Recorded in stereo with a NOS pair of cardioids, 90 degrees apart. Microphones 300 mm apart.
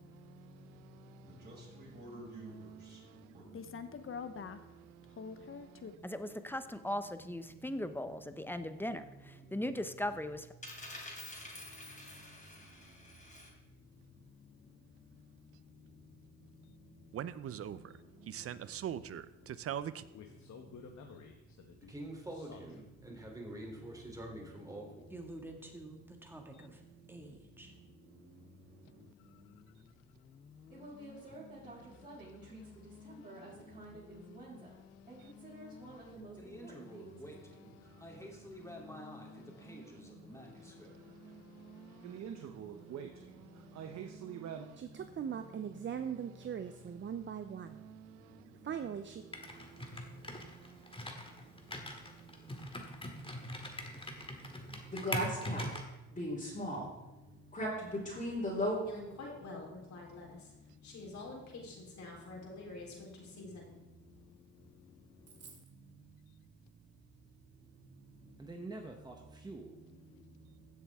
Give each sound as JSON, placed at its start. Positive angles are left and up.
{"t": 1.2, "sound": "a man speaking", "azimuth_deg": -35, "distance_m": 6.5}
{"t": 3.5, "sound": "a woman speaking", "azimuth_deg": 45, "distance_m": 1.0}
{"t": 6.0, "sound": "a woman speaking", "azimuth_deg": 5, "distance_m": 0.7}
{"t": 10.6, "sound": "a dropped coin", "azimuth_deg": 25, "distance_m": 3.5}
{"t": 17.1, "sound": "a man speaking", "azimuth_deg": -50, "distance_m": 0.6}
{"t": 20.1, "sound": "a man speaking", "azimuth_deg": 65, "distance_m": 1.2}
{"t": 21.8, "sound": "a man speaking", "azimuth_deg": -10, "distance_m": 3.0}
{"t": 25.1, "sound": "a woman speaking", "azimuth_deg": -5, "distance_m": 2.0}
{"t": 30.7, "sound": "a woman speaking", "azimuth_deg": -25, "distance_m": 6.5}
{"t": 36.4, "sound": "a man speaking", "azimuth_deg": 10, "distance_m": 3.0}
{"t": 42.0, "sound": "a man speaking", "azimuth_deg": -60, "distance_m": 0.9}
{"t": 44.8, "sound": "a woman speaking", "azimuth_deg": -40, "distance_m": 0.6}
{"t": 49.3, "sound": "typing on a keyboard", "azimuth_deg": 20, "distance_m": 1.6}
{"t": 54.9, "sound": "a woman speaking", "azimuth_deg": 25, "distance_m": 3.5}
{"t": 58.9, "sound": "a woman speaking", "azimuth_deg": 65, "distance_m": 4.0}
{"t": 65.3, "sound": "a dropped coin", "azimuth_deg": -55, "distance_m": 2.0}
{"t": 68.4, "sound": "a man speaking", "azimuth_deg": -15, "distance_m": 1.2}